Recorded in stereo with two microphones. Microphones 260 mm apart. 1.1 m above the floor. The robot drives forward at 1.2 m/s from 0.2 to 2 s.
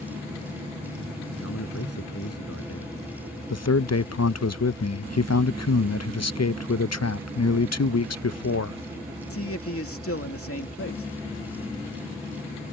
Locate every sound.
1.4 s a man speaking: 65° left (ahead or behind)
3.5 s a man speaking: 75° left (ahead or behind)
9.3 s a man speaking: 60° left (ahead or behind)